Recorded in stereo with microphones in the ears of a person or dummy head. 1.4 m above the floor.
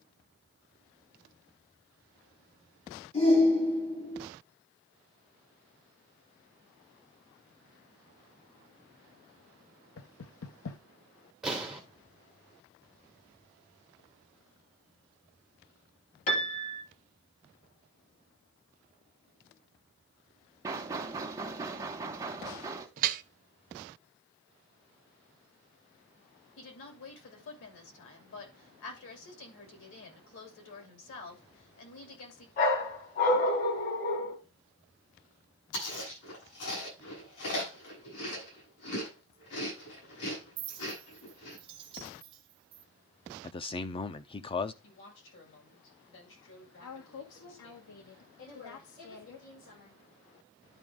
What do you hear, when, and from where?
3.1 s a shout: 35° left (ahead or behind), 3.5 m
10.0 s knocking: 70° left (ahead or behind), 1.2 m
11.4 s an explosion: centre (ahead or behind), 2.5 m
16.3 s a piano: 45° left (ahead or behind), 2.5 m
20.6 s knocking: 20° right (ahead or behind), 1.3 m
23.0 s dripping: 45° right (ahead or behind), 0.8 m
26.6 s a woman speaking: 70° left (ahead or behind), 3 m
32.6 s a dog barking: 50° left (ahead or behind), 3 m
35.7 s chewing: 85° left, 8.5 m
40.6 s a clink: 30° right (ahead or behind), 1.0 m
43.4 s a man speaking: 25° left (ahead or behind), 0.6 m
44.8 s a woman speaking: 75° left (ahead or behind), 6 m
46.8 s a woman speaking: 75° left (ahead or behind), 1.3 m
48.4 s a woman speaking: 85° left, 5.5 m